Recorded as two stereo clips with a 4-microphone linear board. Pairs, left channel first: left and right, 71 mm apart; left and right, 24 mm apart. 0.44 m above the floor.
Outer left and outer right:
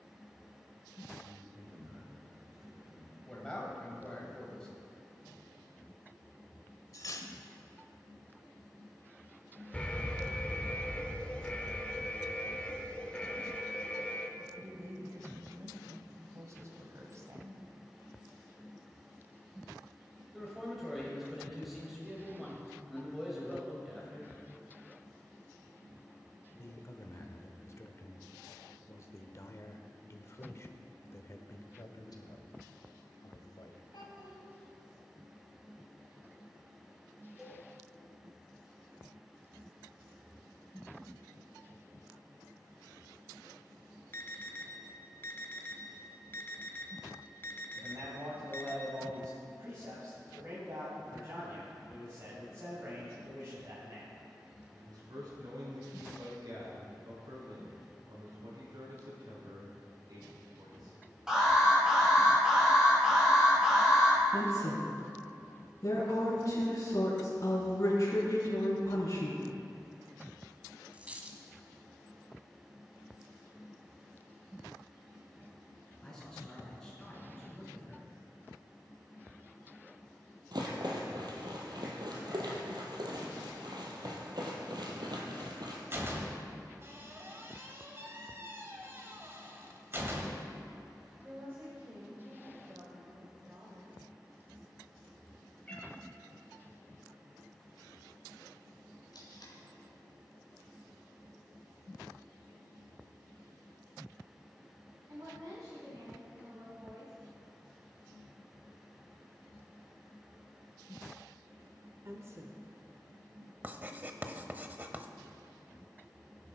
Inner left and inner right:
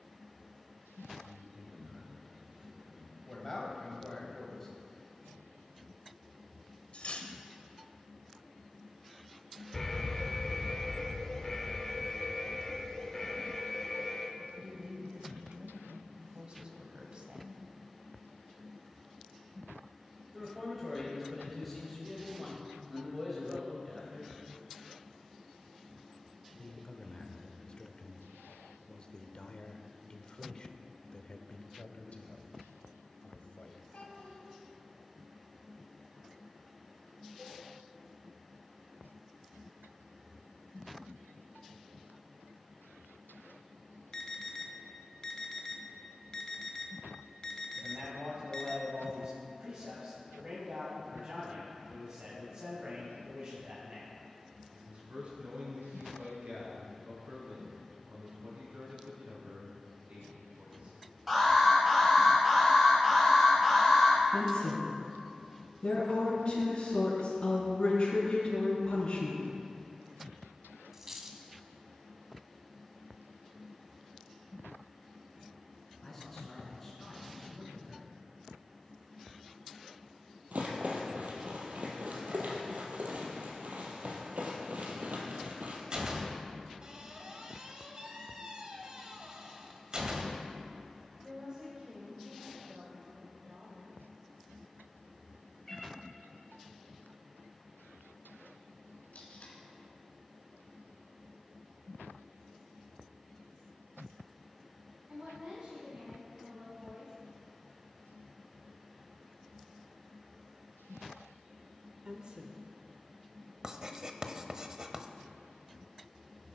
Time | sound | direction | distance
1.2 | a man speaking | 50° right (ahead or behind) | 5 m
3.3 | a man speaking | 15° left (ahead or behind) | 3 m
6.9 | cutlery clinking | 55° left (ahead or behind) | 1.2 m
9.7 | an alarm | 15° left (ahead or behind) | 1.3 m
14.4 | a woman speaking | 45° right (ahead or behind) | 2.0 m
20.3 | a man speaking | centre (ahead or behind) | 2 m
26.6 | a man speaking | 40° left (ahead or behind) | 1.2 m
31.7 | a man speaking | 65° left (ahead or behind) | 1.7 m
33.9 | a child speaking | 80° left | 4.5 m
37.4 | a cowbell | 5° right (ahead or behind) | 2.5 m
44.1 | an alarm | 30° left (ahead or behind) | 1.2 m
47.8 | a man speaking | 45° right (ahead or behind) | 3.5 m
54.7 | a man speaking | 65° right (ahead or behind) | 5.5 m
61.3 | an alarm | 5° right (ahead or behind) | 4 m
64.3 | a woman speaking | 50° left (ahead or behind) | 4 m
70.9 | a dropped coin | 15° right (ahead or behind) | 1.5 m
76.0 | a man speaking | 10° left (ahead or behind) | 5.5 m
80.5 | a rattle | 75° right (ahead or behind) | 2.5 m
85.9 | a door slam | 35° right (ahead or behind) | 1.9 m
91.2 | a woman speaking | 35° right (ahead or behind) | 2.5 m
95.7 | a cat meowing | 20° left (ahead or behind) | 3.5 m
99.1 | tape being pulled | 70° left (ahead or behind) | 2.5 m
105.1 | a woman speaking | 50° right (ahead or behind) | 3.5 m
112.0 | a woman speaking | 40° right (ahead or behind) | 1.2 m
113.6 | writing | 25° right (ahead or behind) | 0.8 m